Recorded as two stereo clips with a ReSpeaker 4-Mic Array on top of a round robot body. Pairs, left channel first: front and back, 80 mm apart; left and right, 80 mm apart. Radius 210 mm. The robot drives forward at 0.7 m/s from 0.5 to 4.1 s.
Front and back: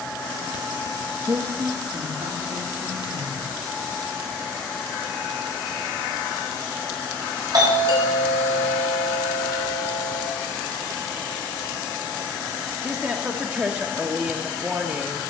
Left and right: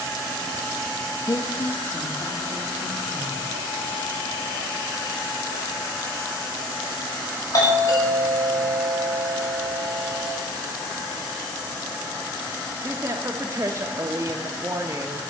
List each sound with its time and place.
1.3 s a woman speaking: 135° left, 0.9 m; by 3.5 s 165° left, 2.5 m
7.5 s a doorbell: 140° left, 5.5 m
12.8 s a woman speaking: 120° right, 1.3 m